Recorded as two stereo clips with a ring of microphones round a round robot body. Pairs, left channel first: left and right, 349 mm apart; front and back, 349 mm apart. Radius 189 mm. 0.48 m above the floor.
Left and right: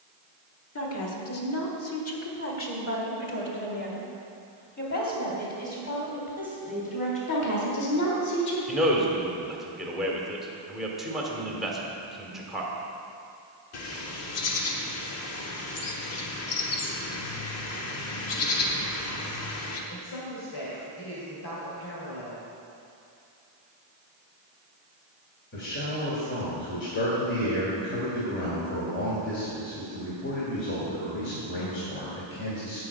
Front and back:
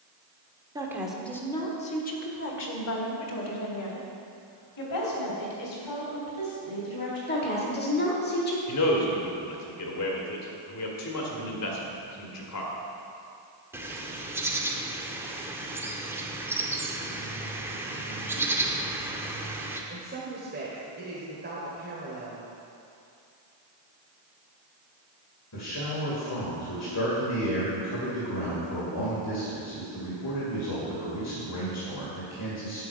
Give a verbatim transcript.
Sarcasm does not suit your complexion, bunny, retorted Henrietta. Your best method is to follow implicitly the directions. Sarcasm does not suit your. He knows we wouldn't let him get away with it, and we have too much of an investment in King Jakar. In some respects, it is without a parallel. A shower of fronds which darkened the air and covered the ground for a long distance is the reported result of a recent rainstorm at Kansas City.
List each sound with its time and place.
0.8 s a woman speaking: 105° left, 1.3 m; by 7.2 s 20° left, 4.5 m
7.3 s a woman speaking: 60° left, 1.3 m
8.7 s a man speaking: straight ahead, 1.8 m
13.7 s a bird: 100° left, 1.0 m
19.9 s a woman speaking: 120° left, 1.7 m
25.5 s a man speaking: 35° left, 2 m